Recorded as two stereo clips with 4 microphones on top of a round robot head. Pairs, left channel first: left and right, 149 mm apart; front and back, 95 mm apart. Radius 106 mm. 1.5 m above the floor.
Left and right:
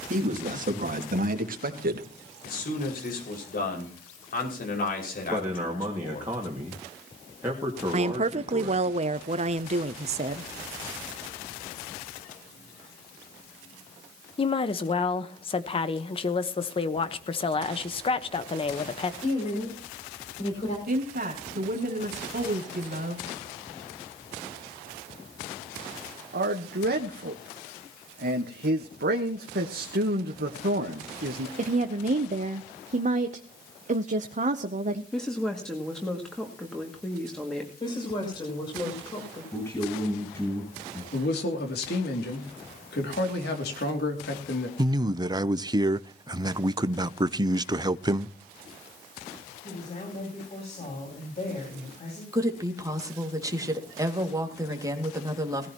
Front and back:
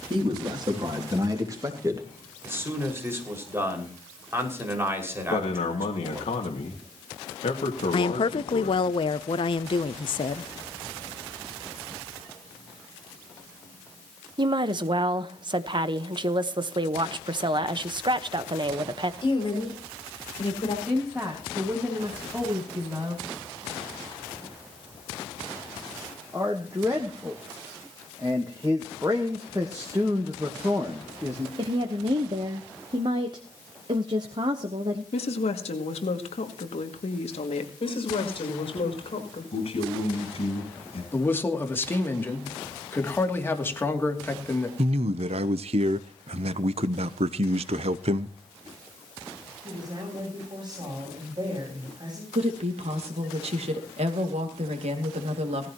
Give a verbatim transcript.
He was less surprised than I had expected. As soon as this was done, Hansen and I set out. But in our money economy, efforts are. I am perfectly well aware of what I am doing, he said. You might as well, said Patty, and she listlessly watched Priscilla as she scratched out the name with a pen. Even, because in fact, the women must always be loved. Are dreadful, and his brains festooned the thorn, isn't it? If he had remained there, he might... It was just possible that he... Missus Weston was most comfortably pleased on the... Missus Weston was most comfortably... The whistle of a steam engine could hardly have a stronger effect than the... He knew that I was here and that we could not refuse to help him. He was now laid before Saul and there in the presence... Could it be possible that she should ever walk there again with another lover?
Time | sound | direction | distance
0.1 | a man speaking | 125° right | 3 m
2.4 | a man speaking | 115° left | 5.5 m
5.3 | a man speaking | 10° right | 1.9 m
7.9 | a woman speaking | 40° right | 0.6 m
14.4 | a woman speaking | 145° left | 1.1 m
19.2 | a woman speaking | 35° left | 6 m
20.9 | a woman speaking | 100° right | 3 m
26.3 | a man speaking | 105° right | 1.2 m
31.6 | a woman speaking | 130° right | 0.9 m
35.1 | a woman speaking | 5° left | 2 m
37.8 | a woman speaking | 25° left | 6.5 m
39.5 | a man speaking | 15° left | 8.5 m
41.1 | a man speaking | 65° left | 2.5 m
44.8 | a man speaking | 155° right | 0.6 m
49.6 | a woman speaking | 135° left | 9.5 m
52.3 | a woman speaking | 155° right | 2 m